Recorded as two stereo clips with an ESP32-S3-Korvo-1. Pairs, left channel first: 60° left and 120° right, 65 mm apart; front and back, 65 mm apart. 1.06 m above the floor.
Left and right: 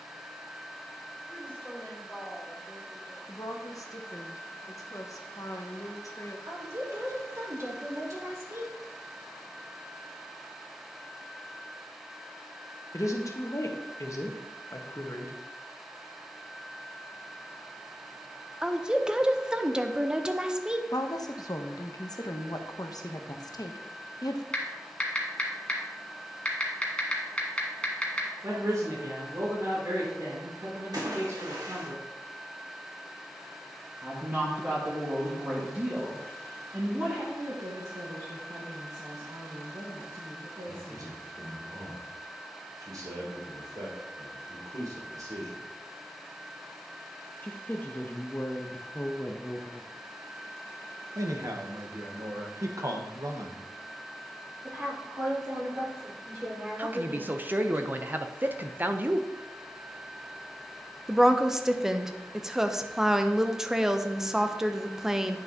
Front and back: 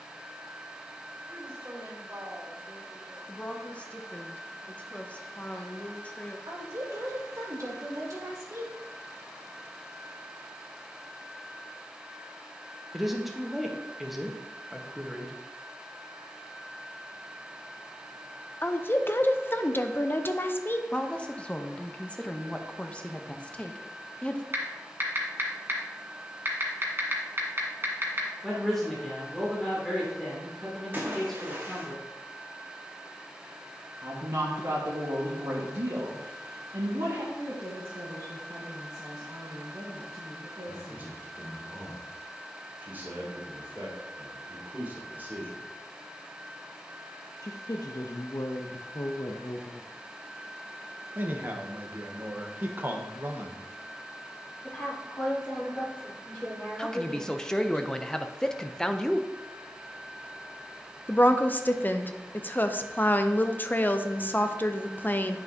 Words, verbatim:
Broth is different. It cooks calm, neutral. Uh, you learned from documentary last week? It isn't too late, is it? I queried. Oh, you go to Thunder, Bruno de last week? Paul was absorbed in considering what course he had best take. He had Went risen again, rolled them out very thin, cut them into cakes for the thunder. I've knocked about the world a great deal. And what have you with the discovered to finding themselves already good enough to make the decision? Oh, she said everything in effect, inclusive decision. She fidgeted and worried over and over. Anyhow, my dear Nora, he can't run. The path coils down the butts into a narrow... How can you be so sure you are going to have a fit, confound you? The bronco stiffened, its hoofs plowing little trails in the soft dirt of the plain.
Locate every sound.
1.3 s a woman speaking: 130° left, 2 m; by 3.2 s 170° left, 2 m
3.3 s a woman speaking: 65° left, 0.9 m
6.5 s a woman speaking: 155° right, 1.6 m
12.9 s a woman speaking: 95° left, 1.2 m
18.6 s a woman speaking: 45° right, 0.6 m
20.9 s a woman speaking: 70° left, 0.7 m
24.5 s typing on a keyboard: 135° left, 1.7 m
28.4 s a man speaking: 85° right, 2.5 m
30.9 s a splash: 125° right, 1.6 m
34.0 s a woman speaking: 175° left, 1.5 m
37.3 s a woman speaking: 135° right, 1.5 m
40.7 s a man speaking: 120° right, 4 m
47.4 s a woman speaking: 5° left, 0.5 m
51.1 s a man speaking: 130° right, 1.0 m
54.6 s a woman speaking: 65° right, 4 m
56.8 s a man speaking: 75° right, 0.5 m
61.1 s a woman speaking: 40° right, 0.5 m